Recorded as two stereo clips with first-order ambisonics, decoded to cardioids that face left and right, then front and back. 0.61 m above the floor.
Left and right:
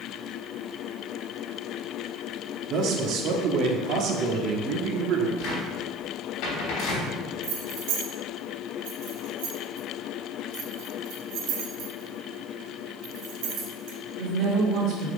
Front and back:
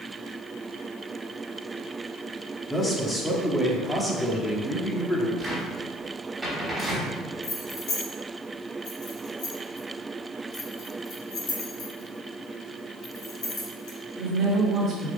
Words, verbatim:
Thus was swept away the possibility of reaping fruit. No one wants to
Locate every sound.
2.7 s a man speaking: 80° right, 1.2 m
5.4 s a cupboard door: 95° left, 3 m
7.4 s keys jangling: 55° right, 3 m
14.2 s a woman speaking: 125° right, 2.0 m